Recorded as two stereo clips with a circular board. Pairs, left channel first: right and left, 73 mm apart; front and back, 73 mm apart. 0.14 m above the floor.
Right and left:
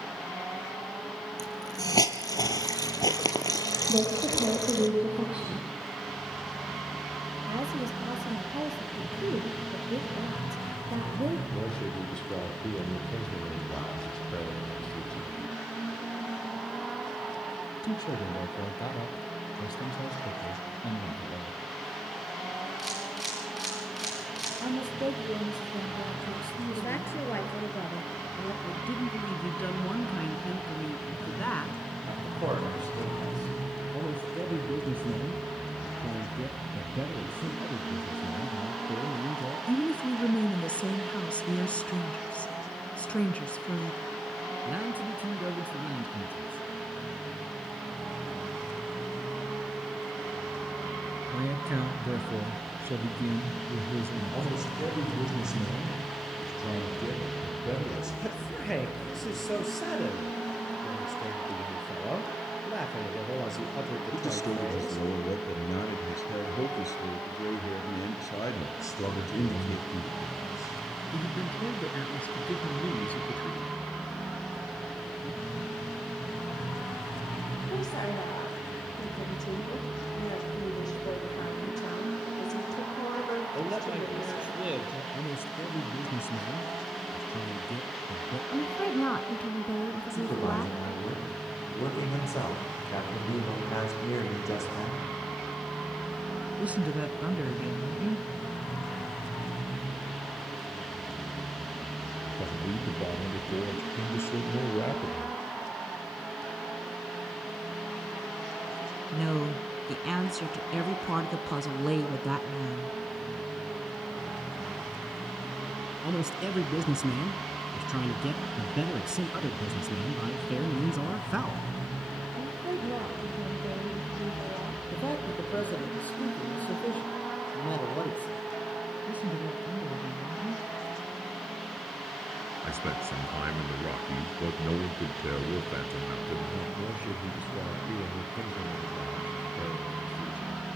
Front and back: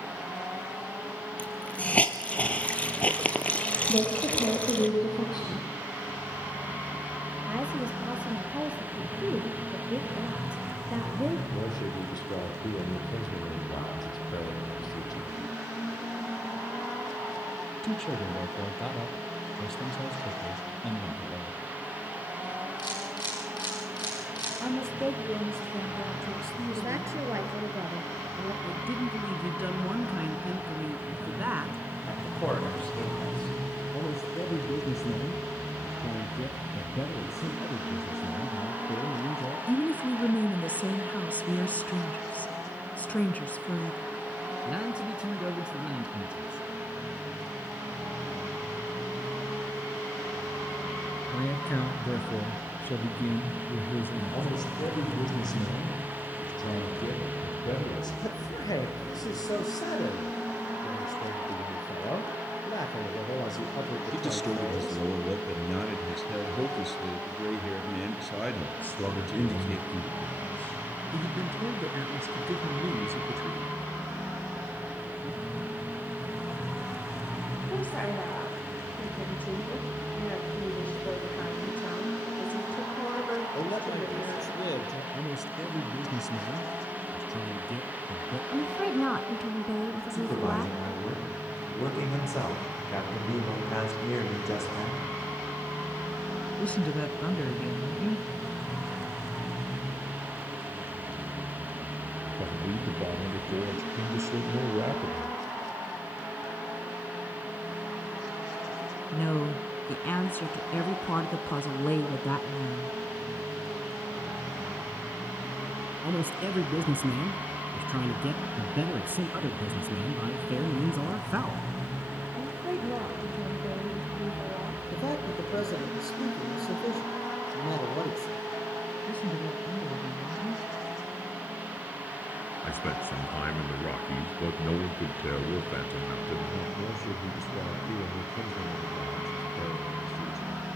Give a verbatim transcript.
Deste ponto significativo. As we pass on the house of the food, the big box, that will once they do describe who and intentionally lies is better than the future. Two children therefore got up, dressed themselves quickly, and went away. I must beg you, Mister Campbell, to excuse back to your wife or your brother. Well, I didn't believe you'd done one kind thing for me, and for that. At the coroner's courthouse, almost every businessman can get a better than some other businessman how their names are. Even if we remain in the same house, we are strangers. Strangers forever. Land to be turned over for land hunters. My account, therefore, shall begin with his name. Almost every businessman can get a better than some. Hey, this is so sudden. Demonstrated the young fellow, laughing a little as he uttered the distorted his lower lip and nodded his head hopelessly at the gray-haired man beside him, struggled to indicate the He had been told that Atlas could give him news of the tree. I'm sorry about that. He couldn't take it. He had foolish boy behind the town as he took however. Oh, let my business live. Almost every businessman can get a better. I'm afraid not, Lieutenant Bailey, with his black. Working himself, Captain Nemo passed near me just then. Listen to that thunder again, won't you? But read the bottom of the George came to sleep more rapidly. No, the answer to every part of the puzzle lay with that man. Almost every businessman is trying to get the better of some other businessman by fair means or foul. The fact that the president is speaking is sufficient, no matter what he says. Listen to that thunder again. I spent some time in the Rockies, but no one could tell where Phantom Mountain went, nor should he describe who and what things were in the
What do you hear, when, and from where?
1.4 s a hiss: 70° right, 1.6 m
3.9 s a woman speaking: 15° left, 6 m
7.5 s a woman speaking: 105° left, 3.5 m
11.5 s a man speaking: 15° right, 5 m
17.8 s a man speaking: 80° right, 3.5 m
22.8 s a camera shutter: straight ahead, 7.5 m
24.6 s a woman speaking: 80° left, 3.5 m
26.8 s a woman speaking: 140° right, 2.5 m
28.6 s a woman speaking: 145° right, 1.3 m
32.1 s a man speaking: 70° left, 9 m
33.9 s a man speaking: 30° left, 2.5 m
39.7 s a woman speaking: 40° right, 1.2 m
44.6 s a man speaking: 120° left, 1.3 m
51.3 s a man speaking: 50° left, 2.0 m
54.3 s a man speaking: 5° left, 8 m
58.2 s a man speaking: 5° right, 3.5 m
64.1 s a man speaking: 90° right, 2 m
68.8 s a man speaking: 65° right, 3 m
71.1 s a man speaking: 150° right, 1.7 m
77.7 s a woman speaking: 70° right, 7.5 m
83.5 s a man speaking: 15° left, 3.5 m
85.1 s a man speaking: 100° right, 1.6 m
88.5 s a woman speaking: 75° right, 1.1 m
90.1 s a man speaking: 45° right, 9 m
96.6 s a woman speaking: 45° left, 1.2 m
102.4 s a man speaking: 140° right, 3 m
109.1 s a woman speaking: 5° left, 1.1 m
116.0 s a man speaking: 155° left, 1.2 m
122.3 s a woman speaking: 115° left, 4 m
124.9 s a man speaking: 25° right, 3.5 m
129.1 s a woman speaking: 45° left, 1.2 m
132.6 s a man speaking: 50° left, 1.7 m
136.8 s a man speaking: 25° left, 3 m